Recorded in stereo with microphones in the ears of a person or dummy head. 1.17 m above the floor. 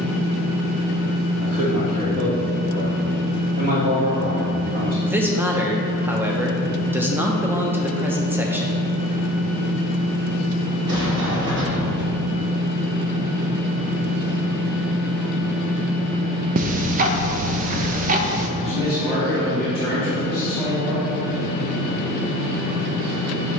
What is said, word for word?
This matter, however, does not belong to the present section. Is this marker a new term for business anymore?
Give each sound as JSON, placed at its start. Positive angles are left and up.
{"t": 1.4, "sound": "a man speaking", "side_deg": -50, "distance_m": 2.0}
{"t": 5.1, "sound": "a man speaking", "side_deg": -15, "distance_m": 0.7}
{"t": 10.9, "sound": "a sliding door", "side_deg": -65, "distance_m": 2.0}
{"t": 16.6, "sound": "ticking", "side_deg": -40, "distance_m": 0.6}
{"t": 18.6, "sound": "a man speaking", "side_deg": -35, "distance_m": 2.5}